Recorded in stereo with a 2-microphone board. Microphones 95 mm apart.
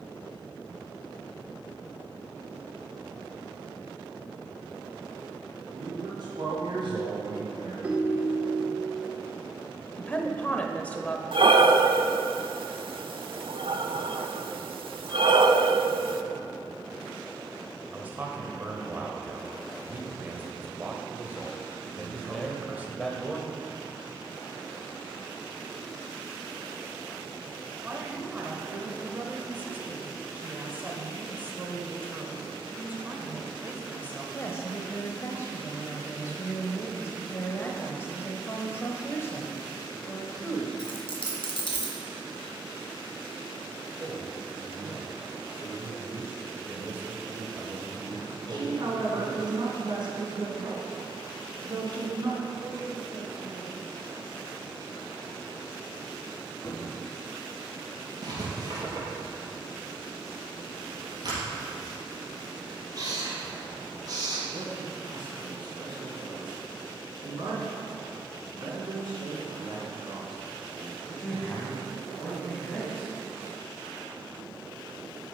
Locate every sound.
5.7 s a man speaking: 40° right (ahead or behind), 1.8 m; by 7.7 s 60° right (ahead or behind), 2.5 m
7.8 s a ringtone: 15° right (ahead or behind), 0.9 m
10.0 s a woman speaking: 15° left (ahead or behind), 0.8 m
11.3 s breathing: 65° right (ahead or behind), 0.6 m
17.9 s a man speaking: 20° right (ahead or behind), 1.3 m
22.0 s a man speaking: 5° left (ahead or behind), 1.3 m
27.8 s a woman speaking: 20° right (ahead or behind), 1.4 m
34.3 s a woman speaking: 30° left (ahead or behind), 1.1 m
40.8 s a dropped coin: 70° left (ahead or behind), 1.9 m
44.0 s a man speaking: 25° right (ahead or behind), 1.6 m
48.5 s a woman speaking: 55° right (ahead or behind), 2.5 m
52.6 s a woman speaking: 30° right (ahead or behind), 1.6 m
56.6 s a cupboard door: 25° left (ahead or behind), 1.9 m
58.2 s writing: 45° right (ahead or behind), 3.5 m
64.5 s a man speaking: 60° right (ahead or behind), 3.5 m
71.1 s a man speaking: 15° left (ahead or behind), 1.7 m